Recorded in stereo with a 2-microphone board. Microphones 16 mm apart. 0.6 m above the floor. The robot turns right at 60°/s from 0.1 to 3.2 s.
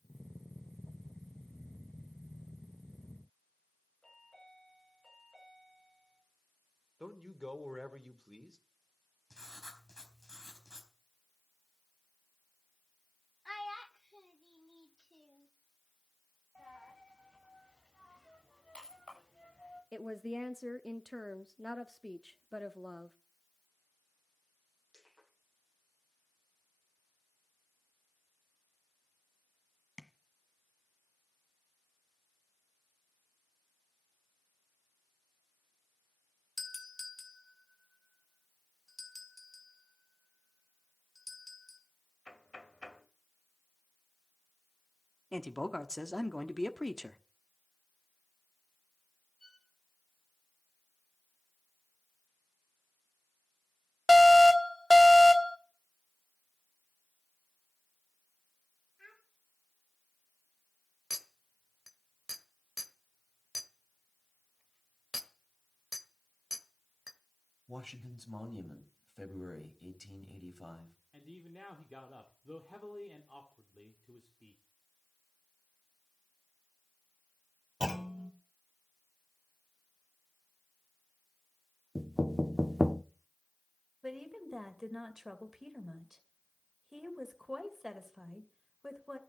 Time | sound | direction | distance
4.0 | a chime | 55° left (ahead or behind) | 8 m
7.0 | a man speaking | 65° right (ahead or behind) | 1.8 m
9.3 | writing | 30° left (ahead or behind) | 4 m
13.4 | a child speaking | 15° left (ahead or behind) | 1.1 m
16.6 | a dropped coin | 70° left (ahead or behind) | 9 m
19.9 | a woman speaking | 25° right (ahead or behind) | 0.7 m
24.9 | crushing | 65° left (ahead or behind) | 9.5 m
30.0 | tapping | 45° left (ahead or behind) | 1.4 m
36.6 | a doorbell | 5° right (ahead or behind) | 4 m
42.3 | knocking | 60° left (ahead or behind) | 1.7 m
45.3 | a man speaking | 40° left (ahead or behind) | 1.1 m
49.4 | a violin | 85° left | 4.5 m
54.1 | an alarm | 35° left (ahead or behind) | 1.3 m
59.0 | a child speaking | 70° left (ahead or behind) | 7 m
61.1 | a clink | 30° right (ahead or behind) | 1.3 m
67.7 | a man speaking | centre (ahead or behind) | 3 m
71.1 | a man speaking | 30° left (ahead or behind) | 1.8 m
77.8 | a clunk | 40° right (ahead or behind) | 1.9 m
82.0 | knocking | 5° right (ahead or behind) | 0.6 m
84.0 | a woman speaking | 35° right (ahead or behind) | 2.5 m